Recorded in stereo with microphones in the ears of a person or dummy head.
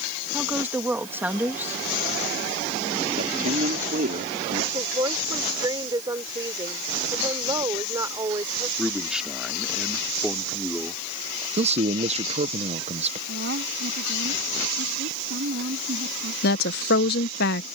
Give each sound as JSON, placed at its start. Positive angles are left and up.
{"t": 0.3, "sound": "a woman speaking", "side_deg": -15}
{"t": 3.2, "sound": "a man speaking", "side_deg": -45}
{"t": 4.7, "sound": "a woman speaking", "side_deg": -15}
{"t": 8.8, "sound": "a man speaking", "side_deg": -5}
{"t": 11.6, "sound": "a man speaking", "side_deg": -30}
{"t": 13.3, "sound": "a woman speaking", "side_deg": -60}
{"t": 16.4, "sound": "a woman speaking", "side_deg": 65}